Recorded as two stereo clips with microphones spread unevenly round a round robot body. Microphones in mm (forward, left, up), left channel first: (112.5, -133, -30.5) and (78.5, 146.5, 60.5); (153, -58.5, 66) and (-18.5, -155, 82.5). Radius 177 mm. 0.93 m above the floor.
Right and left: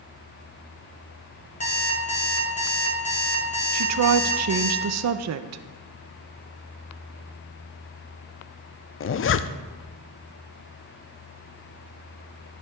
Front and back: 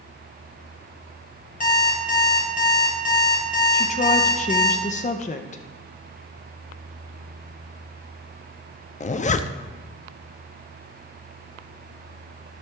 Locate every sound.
1.6 s an alarm clock: 20° right, 4.5 m
3.7 s a woman speaking: 60° left, 0.5 m
9.0 s a zipper: 25° right, 0.5 m